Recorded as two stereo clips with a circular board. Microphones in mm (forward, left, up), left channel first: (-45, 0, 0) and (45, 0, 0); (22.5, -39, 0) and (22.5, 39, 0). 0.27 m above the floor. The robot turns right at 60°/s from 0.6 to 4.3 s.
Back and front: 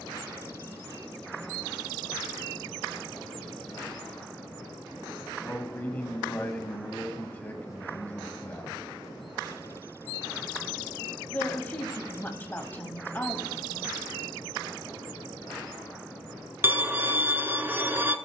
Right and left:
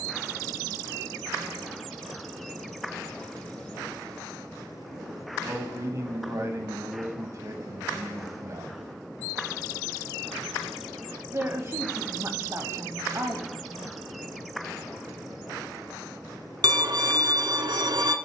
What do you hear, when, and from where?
5.4 s a man speaking: 115° left, 1.4 m
11.3 s a woman speaking: 120° left, 1.4 m
16.6 s a violin: 70° left, 0.6 m